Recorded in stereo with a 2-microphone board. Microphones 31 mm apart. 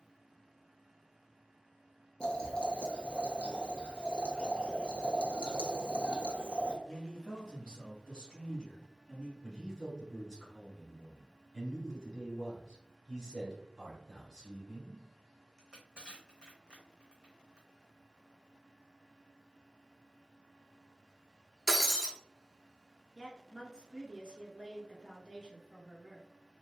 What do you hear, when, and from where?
2.2 s boiling: 35° left (ahead or behind), 0.9 m
6.8 s a man speaking: 5° left (ahead or behind), 1.8 m
9.4 s a man speaking: 15° left (ahead or behind), 1.4 m
15.6 s crushing: 25° right (ahead or behind), 1.2 m
21.7 s breaking glass: 10° left (ahead or behind), 0.9 m
23.1 s a woman speaking: 15° left (ahead or behind), 1.4 m